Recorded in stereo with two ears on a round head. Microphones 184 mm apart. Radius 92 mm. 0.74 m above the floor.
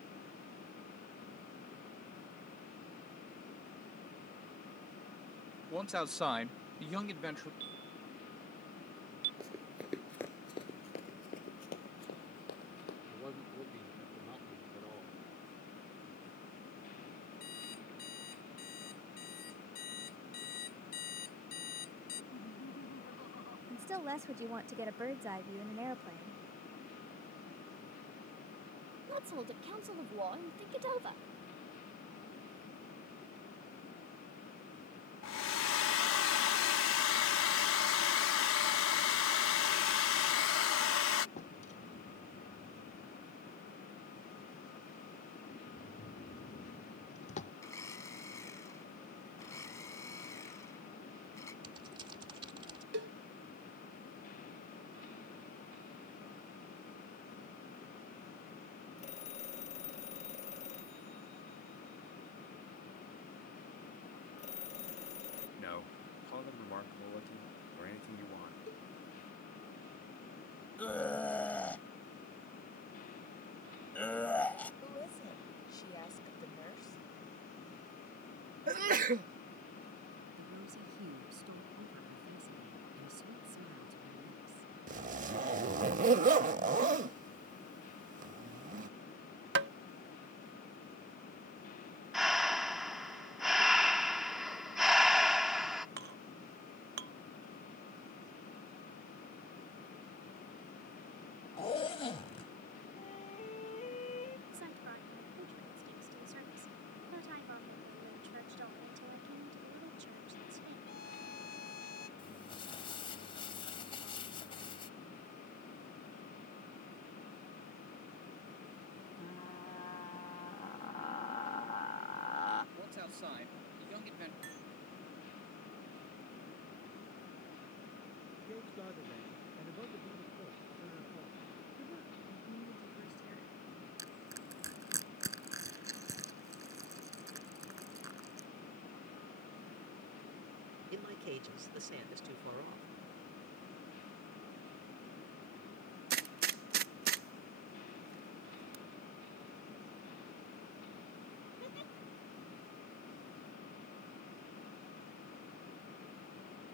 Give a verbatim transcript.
Once outside, the young adventurer... I wasn't looking at the mountains at all. And still less would you want to get a bird's eye view in an airplane. Let's hold a council of war and think it over. Call them remarkable looking, or anything you want. Ugh. Ugh. Who is it? She asked of the nurse. The rosy hue stole over her face again, and a sweet smile to her lips. Outside, the young adventurer. Gates guard the lane, and above the beam of course, turn her course. Good luck. You need to first hear it. In my cages, the sand is too far off.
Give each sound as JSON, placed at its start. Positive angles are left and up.
{"t": 5.7, "sound": "a man speaking", "side_deg": -5}
{"t": 7.6, "sound": "a bell", "side_deg": -45}
{"t": 9.4, "sound": "running footsteps", "side_deg": -20}
{"t": 13.1, "sound": "a man speaking", "side_deg": 0}
{"t": 17.4, "sound": "an alarm clock", "side_deg": 50}
{"t": 22.3, "sound": "laughter", "side_deg": 65}
{"t": 23.7, "sound": "a woman speaking", "side_deg": -15}
{"t": 29.1, "sound": "a woman speaking", "side_deg": -25}
{"t": 35.2, "sound": "a hair dryer", "side_deg": 70}
{"t": 41.4, "sound": "a drawer", "side_deg": 35}
{"t": 47.6, "sound": "a blender", "side_deg": 15}
{"t": 51.6, "sound": "typing on a keyboard", "side_deg": -25}
{"t": 52.9, "sound": "a cowbell", "side_deg": -55}
{"t": 59.0, "sound": "a phone ringing", "side_deg": 35}
{"t": 65.6, "sound": "a man speaking", "side_deg": 50}
{"t": 68.7, "sound": "a cowbell", "side_deg": 40}
{"t": 70.8, "sound": "a scream", "side_deg": 10}
{"t": 74.8, "sound": "a woman speaking", "side_deg": 20}
{"t": 78.7, "sound": "a sneeze", "side_deg": -40}
{"t": 80.4, "sound": "a woman speaking", "side_deg": -85}
{"t": 84.9, "sound": "a zipper", "side_deg": -40}
{"t": 89.5, "sound": "tapping", "side_deg": -55}
{"t": 92.1, "sound": "breathing", "side_deg": 0}
{"t": 96.0, "sound": "a clink", "side_deg": -50}
{"t": 101.6, "sound": "a zipper", "side_deg": 30}
{"t": 103.0, "sound": "a flute", "side_deg": 35}
{"t": 104.5, "sound": "a woman speaking", "side_deg": -60}
{"t": 110.9, "sound": "a violin", "side_deg": 50}
{"t": 112.2, "sound": "crumpling", "side_deg": 25}
{"t": 119.2, "sound": "frying", "side_deg": 30}
{"t": 122.7, "sound": "a man speaking", "side_deg": -45}
{"t": 124.4, "sound": "cutlery clinking", "side_deg": -80}
{"t": 128.4, "sound": "a man speaking", "side_deg": 5}
{"t": 132.3, "sound": "a woman speaking", "side_deg": 55}
{"t": 134.0, "sound": "crushing", "side_deg": -15}
{"t": 140.9, "sound": "a man speaking", "side_deg": -65}
{"t": 146.1, "sound": "a gunshot", "side_deg": -50}
{"t": 151.6, "sound": "a giggle", "side_deg": 55}